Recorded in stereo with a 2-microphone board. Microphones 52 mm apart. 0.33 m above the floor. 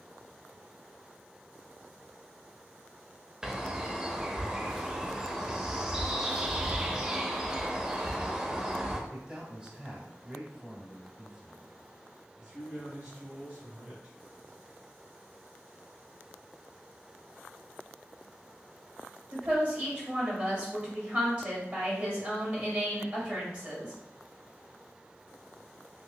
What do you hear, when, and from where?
3.4 s a bird: 15° right (ahead or behind), 0.5 m
9.1 s a man speaking: 15° right (ahead or behind), 1.2 m
12.4 s a man speaking: 25° right (ahead or behind), 1.6 m
19.3 s a woman speaking: 30° right (ahead or behind), 1.7 m